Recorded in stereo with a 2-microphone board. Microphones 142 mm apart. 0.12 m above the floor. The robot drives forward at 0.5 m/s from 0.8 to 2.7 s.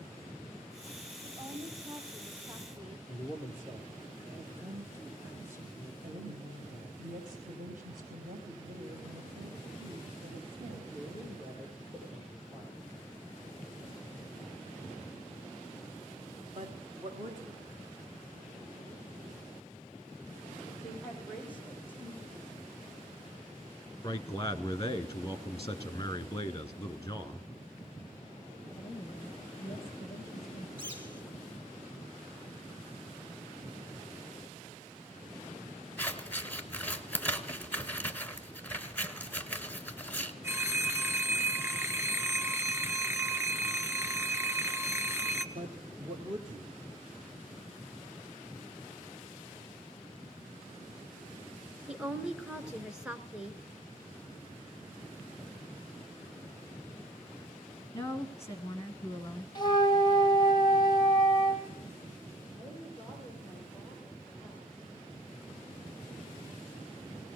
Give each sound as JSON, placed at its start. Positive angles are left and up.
{"t": 1.2, "sound": "a woman speaking", "side_deg": -30, "distance_m": 2.5}
{"t": 3.1, "sound": "a man speaking", "side_deg": -20, "distance_m": 3.5}
{"t": 6.0, "sound": "a woman speaking", "side_deg": -65, "distance_m": 4.5}
{"t": 10.9, "sound": "a man speaking", "side_deg": -10, "distance_m": 5.5}
{"t": 16.6, "sound": "a man speaking", "side_deg": -35, "distance_m": 9.0}
{"t": 20.8, "sound": "a woman speaking", "side_deg": 10, "distance_m": 7.5}
{"t": 24.0, "sound": "a man speaking", "side_deg": 25, "distance_m": 1.4}
{"t": 28.8, "sound": "a woman speaking", "side_deg": 20, "distance_m": 3.0}
{"t": 30.8, "sound": "a bird", "side_deg": -35, "distance_m": 2.0}
{"t": 36.0, "sound": "scissors", "side_deg": 10, "distance_m": 1.3}
{"t": 40.4, "sound": "a phone ringing", "side_deg": -15, "distance_m": 0.9}
{"t": 45.5, "sound": "a man speaking", "side_deg": -45, "distance_m": 2.5}
{"t": 51.9, "sound": "a woman speaking", "side_deg": -5, "distance_m": 1.6}
{"t": 57.9, "sound": "a woman speaking", "side_deg": 20, "distance_m": 1.8}
{"t": 59.5, "sound": "a flute", "side_deg": 30, "distance_m": 1.9}
{"t": 62.6, "sound": "a woman speaking", "side_deg": 0, "distance_m": 8.0}